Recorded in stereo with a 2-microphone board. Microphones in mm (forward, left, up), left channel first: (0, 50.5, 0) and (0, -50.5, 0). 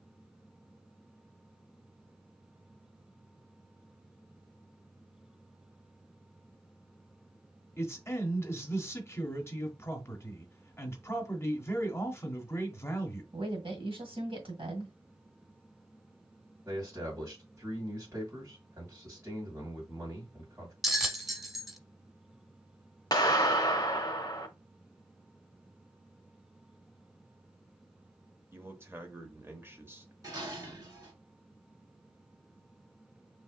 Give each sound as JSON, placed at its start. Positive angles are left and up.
{"t": 7.8, "sound": "a man speaking", "side_deg": 25, "distance_m": 1.1}
{"t": 13.3, "sound": "a woman speaking", "side_deg": -55, "distance_m": 1.7}
{"t": 16.6, "sound": "a man speaking", "side_deg": -25, "distance_m": 2.5}
{"t": 20.8, "sound": "a bell", "side_deg": 0, "distance_m": 0.9}
{"t": 23.1, "sound": "a clap", "side_deg": 40, "distance_m": 0.9}
{"t": 28.5, "sound": "a man speaking", "side_deg": -20, "distance_m": 0.9}
{"t": 30.2, "sound": "dishes clattering", "side_deg": -40, "distance_m": 2.5}